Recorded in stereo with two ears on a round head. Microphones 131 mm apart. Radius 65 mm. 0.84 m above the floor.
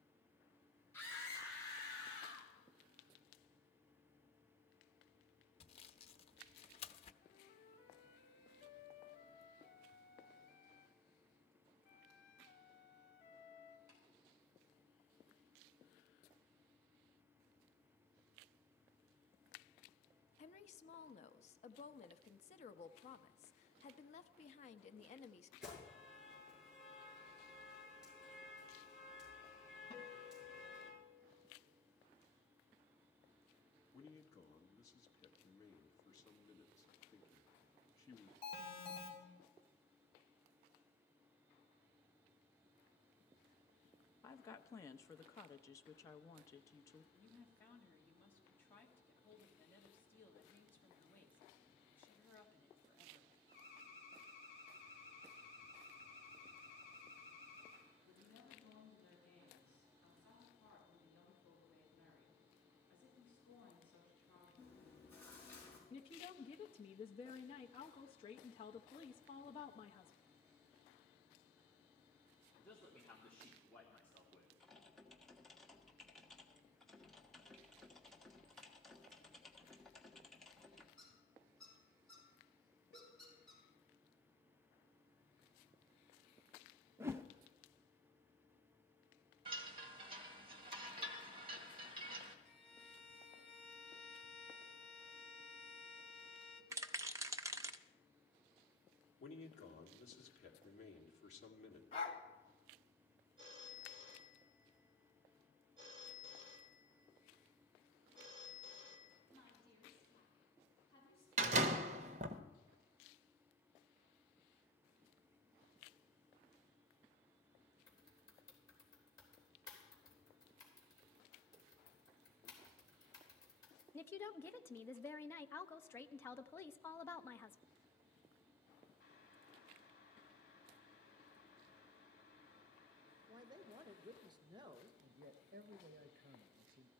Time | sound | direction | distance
0.9 | a scream | 15° left (ahead or behind) | 4 m
5.6 | sawing | 40° left (ahead or behind) | 0.7 m
7.2 | a flute | 50° left (ahead or behind) | 1.7 m
13.9 | tapping | 25° right (ahead or behind) | 5.5 m
20.4 | a woman speaking | 45° left (ahead or behind) | 0.6 m
25.6 | an alarm | 5° right (ahead or behind) | 8 m
29.9 | a guitar | 30° left (ahead or behind) | 3 m
33.9 | a man speaking | 25° left (ahead or behind) | 1.1 m
38.4 | an alarm | 35° left (ahead or behind) | 3.5 m
44.2 | a woman speaking | 20° left (ahead or behind) | 0.6 m
47.1 | a woman speaking | 15° left (ahead or behind) | 1.8 m
53.5 | an alarm | 30° left (ahead or behind) | 8.5 m
58.0 | a woman speaking | 10° left (ahead or behind) | 8.5 m
64.6 | chewing | 15° left (ahead or behind) | 5 m
65.9 | a woman speaking | 35° left (ahead or behind) | 0.7 m
72.6 | a man speaking | 10° left (ahead or behind) | 1.7 m
74.6 | typing on a keyboard | centre (ahead or behind) | 1.2 m
81.0 | a squeak | 5° left (ahead or behind) | 5.5 m
82.9 | a cowbell | 75° left (ahead or behind) | 1.9 m
87.0 | a whoosh | 15° right (ahead or behind) | 0.5 m
89.5 | a chime | 35° right (ahead or behind) | 1.4 m
92.5 | a violin | centre (ahead or behind) | 1.3 m
96.7 | a rattle | 20° right (ahead or behind) | 0.5 m
99.2 | a man speaking | 45° left (ahead or behind) | 2 m
101.9 | a dog barking | 40° left (ahead or behind) | 1.7 m
103.4 | a phone ringing | 35° right (ahead or behind) | 1.8 m
109.3 | a woman speaking | 30° left (ahead or behind) | 6.5 m
111.4 | a door slam | 45° right (ahead or behind) | 0.8 m
117.9 | typing on a keyboard | 25° left (ahead or behind) | 3.5 m
123.9 | a woman speaking | 15° left (ahead or behind) | 0.5 m
129.0 | boiling | 60° left (ahead or behind) | 2.5 m
133.3 | a man speaking | 30° right (ahead or behind) | 0.7 m
135.0 | a man speaking | 60° right (ahead or behind) | 0.6 m